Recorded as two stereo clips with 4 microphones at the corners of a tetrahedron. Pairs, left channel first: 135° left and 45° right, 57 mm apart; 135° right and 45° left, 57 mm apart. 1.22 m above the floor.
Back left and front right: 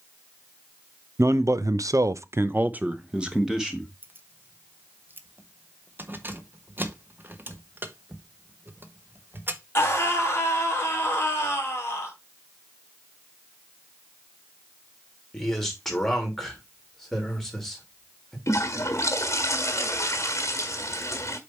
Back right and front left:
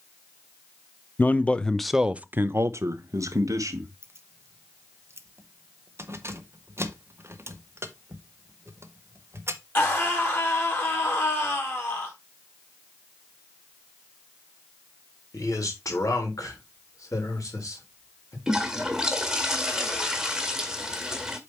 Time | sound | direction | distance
1.2 | a man speaking | 80° right | 0.7 m
4.0 | keys jangling | 5° left | 0.9 m
9.8 | a scream | 175° left | 3.5 m
15.3 | a man speaking | 145° right | 2.5 m
18.5 | a toilet flushing | 125° left | 1.3 m